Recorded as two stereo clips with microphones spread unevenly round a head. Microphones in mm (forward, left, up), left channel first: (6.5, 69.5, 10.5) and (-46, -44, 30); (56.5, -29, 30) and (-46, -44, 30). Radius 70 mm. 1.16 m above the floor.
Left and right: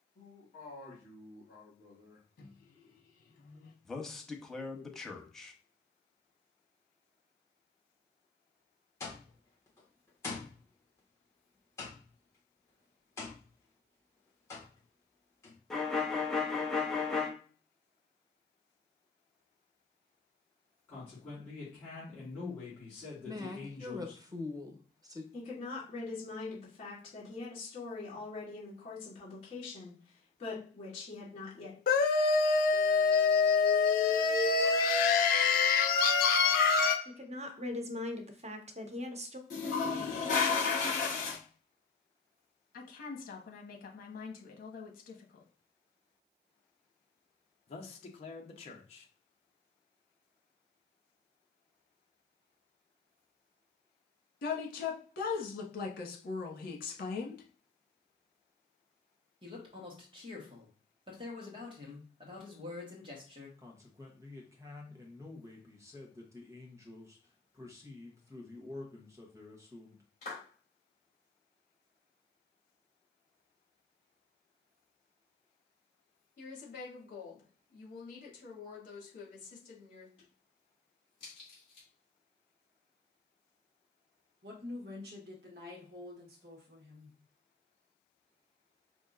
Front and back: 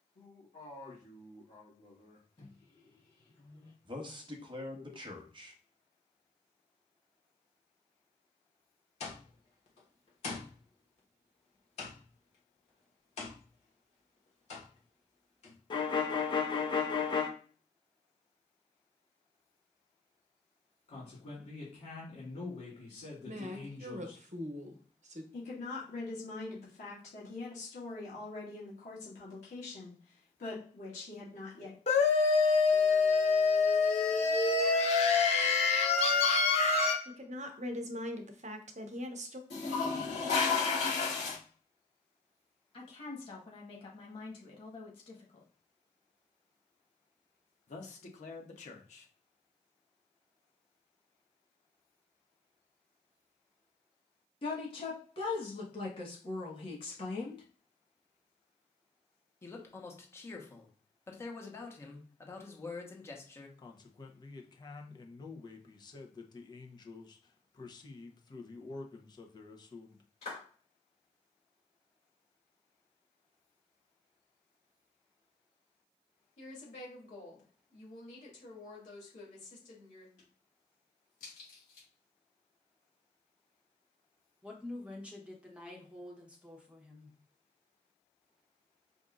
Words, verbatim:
Who are you, our brother? Thus declared the church. Consequently, it can in no way be said that Mac, the angels... you're a fool. So... He could not rid his mind of the fact that he had a story already in the course of publication, but which he had not yet... He could not rid his mind of the fact that he had a story... I can stop when I make up my mind to it, although it's difficult. Thus declared the church. Johnny Chuck does look like a squirrel, he exclaimed. He looked almost cheerful, but there was about him, about his words and gesture. Consequently, it can in no way be said that the angels perceive through the organs of their assumed. Here is a bag of gold. You will need it to reward those who have assisted in your... What new venture did the night hold in store for him?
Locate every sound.
0.1 s a man speaking: 25° left, 1.7 m
2.4 s a microwave: 55° left, 1.2 m
3.9 s a man speaking: 145° left, 0.8 m
9.0 s an alarm clock: 10° right, 1.3 m
15.7 s a violin: 10° right, 0.7 m
20.9 s a man speaking: 10° right, 2.5 m
23.2 s a woman speaking: straight behind, 0.9 m
25.3 s a woman speaking: 15° left, 1.6 m
31.9 s a scream: 50° left, 0.8 m
37.0 s a woman speaking: 155° right, 0.7 m
39.5 s a toilet flushing: 30° left, 2.5 m
42.7 s a woman speaking: 55° left, 1.2 m
47.7 s a man speaking: 25° left, 1.0 m
54.4 s a woman speaking: 60° left, 1.2 m
59.4 s a man speaking: 55° right, 1.2 m
63.6 s a man speaking: 40° right, 0.9 m
70.2 s a clap: 25° left, 2.5 m
76.4 s a woman speaking: 35° left, 2 m
80.2 s a crack: 15° left, 2.5 m
84.4 s a woman speaking: 90° right, 1.0 m